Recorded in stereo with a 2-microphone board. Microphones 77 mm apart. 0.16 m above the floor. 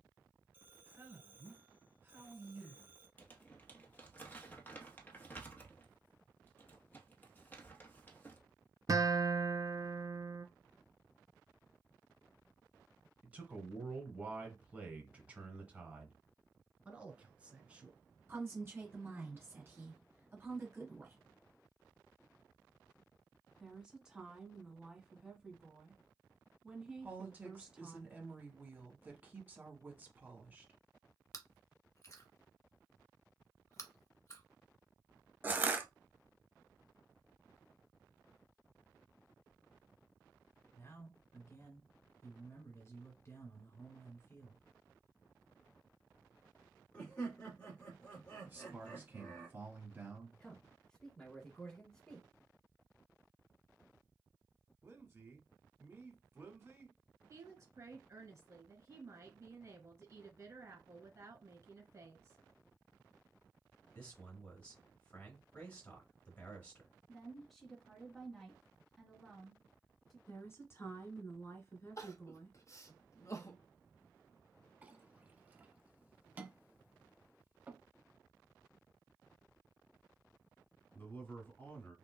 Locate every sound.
0.5 s a man speaking: 30° right (ahead or behind), 1.8 m
3.2 s crumpling: 25° left (ahead or behind), 1.0 m
8.9 s a guitar: 45° right (ahead or behind), 0.5 m
13.2 s a man speaking: 20° right (ahead or behind), 1.5 m
16.9 s a man speaking: 15° right (ahead or behind), 1.4 m
18.3 s a woman speaking: 30° right (ahead or behind), 2.0 m
23.6 s a woman speaking: 10° right (ahead or behind), 1.1 m
27.0 s a woman speaking: 20° right (ahead or behind), 1.1 m
31.3 s chewing: 40° left (ahead or behind), 1.1 m
35.4 s crushing: 25° right (ahead or behind), 0.7 m
40.8 s a man speaking: 35° left (ahead or behind), 1.9 m
46.9 s laughter: 15° left (ahead or behind), 1.6 m
48.5 s a man speaking: 25° right (ahead or behind), 1.5 m
50.4 s a man speaking: 10° left (ahead or behind), 1.2 m
54.8 s a man speaking: 35° right (ahead or behind), 1.3 m
57.3 s a woman speaking: 45° right (ahead or behind), 1.7 m
64.0 s a man speaking: 20° left (ahead or behind), 1.7 m
67.1 s a woman speaking: centre (ahead or behind), 2.0 m
70.3 s a woman speaking: 35° left (ahead or behind), 1.7 m
72.0 s crying: 40° left (ahead or behind), 0.9 m
74.8 s a clink: 20° right (ahead or behind), 0.7 m
80.9 s a man speaking: 25° left (ahead or behind), 2.0 m